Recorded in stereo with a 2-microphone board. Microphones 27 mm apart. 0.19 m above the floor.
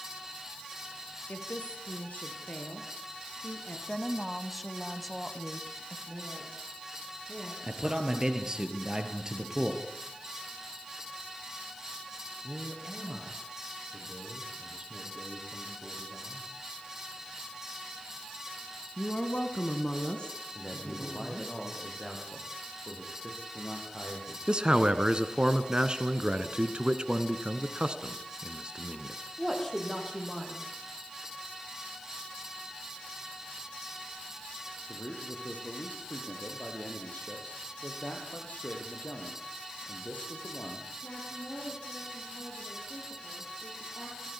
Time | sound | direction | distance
1.3 | a woman speaking | 65° left (ahead or behind) | 5 m
3.9 | a woman speaking | 5° left (ahead or behind) | 1.3 m
6.1 | a man speaking | 5° left (ahead or behind) | 6.5 m
7.6 | a man speaking | 20° right (ahead or behind) | 3.5 m
12.4 | a man speaking | 30° right (ahead or behind) | 6 m
19.0 | a woman speaking | 40° left (ahead or behind) | 1.9 m
20.6 | a man speaking | 15° left (ahead or behind) | 7.5 m
24.5 | a man speaking | 30° right (ahead or behind) | 1.7 m
29.4 | a woman speaking | 10° left (ahead or behind) | 6.5 m
34.9 | a man speaking | 75° left (ahead or behind) | 5 m
41.0 | a woman speaking | 50° left (ahead or behind) | 8.5 m